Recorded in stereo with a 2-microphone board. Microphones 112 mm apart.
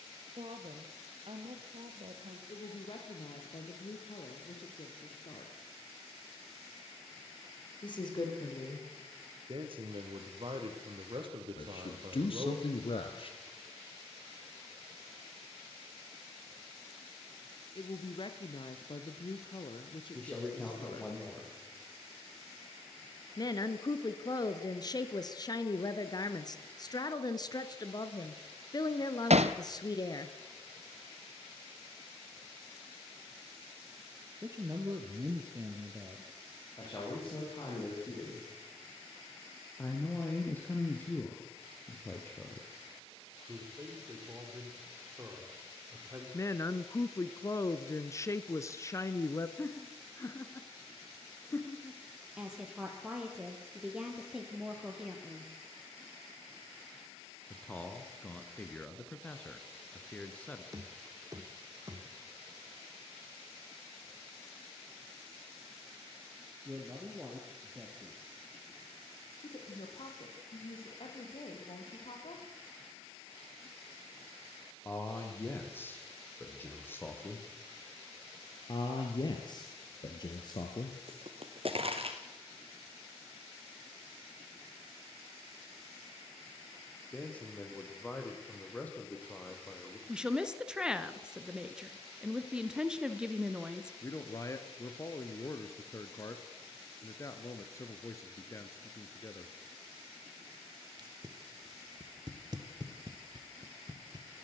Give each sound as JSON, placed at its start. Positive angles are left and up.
{"t": 0.4, "sound": "a woman speaking", "side_deg": -45, "distance_m": 2.0}
{"t": 2.5, "sound": "a woman speaking", "side_deg": 50, "distance_m": 3.0}
{"t": 7.8, "sound": "a woman speaking", "side_deg": 45, "distance_m": 5.5}
{"t": 9.5, "sound": "a man speaking", "side_deg": -50, "distance_m": 3.5}
{"t": 11.6, "sound": "a man speaking", "side_deg": 50, "distance_m": 2.5}
{"t": 17.8, "sound": "a woman speaking", "side_deg": 45, "distance_m": 1.5}
{"t": 20.1, "sound": "a man speaking", "side_deg": 10, "distance_m": 8.0}
{"t": 23.4, "sound": "a woman speaking", "side_deg": 35, "distance_m": 1.5}
{"t": 29.3, "sound": "hammering", "side_deg": -75, "distance_m": 1.1}
{"t": 34.4, "sound": "a man speaking", "side_deg": -25, "distance_m": 1.9}
{"t": 36.8, "sound": "a man speaking", "side_deg": 25, "distance_m": 7.0}
{"t": 39.8, "sound": "a man speaking", "side_deg": 15, "distance_m": 2.5}
{"t": 43.5, "sound": "a man speaking", "side_deg": -25, "distance_m": 5.5}
{"t": 46.3, "sound": "a woman speaking", "side_deg": 25, "distance_m": 1.1}
{"t": 49.6, "sound": "laughter", "side_deg": 25, "distance_m": 1.6}
{"t": 52.4, "sound": "a woman speaking", "side_deg": -5, "distance_m": 3.0}
{"t": 57.5, "sound": "a man speaking", "side_deg": 15, "distance_m": 1.8}
{"t": 60.7, "sound": "knocking", "side_deg": -30, "distance_m": 2.5}
{"t": 66.7, "sound": "a man speaking", "side_deg": -10, "distance_m": 3.0}
{"t": 69.4, "sound": "a woman speaking", "side_deg": 55, "distance_m": 5.5}
{"t": 74.8, "sound": "a man speaking", "side_deg": 20, "distance_m": 4.0}
{"t": 78.7, "sound": "a man speaking", "side_deg": 40, "distance_m": 2.0}
{"t": 81.1, "sound": "a pop", "side_deg": -55, "distance_m": 2.5}
{"t": 87.1, "sound": "a man speaking", "side_deg": 15, "distance_m": 3.5}
{"t": 90.1, "sound": "a woman speaking", "side_deg": -5, "distance_m": 1.3}
{"t": 94.0, "sound": "a man speaking", "side_deg": 30, "distance_m": 1.9}
{"t": 101.0, "sound": "tape being pulled", "side_deg": -40, "distance_m": 2.5}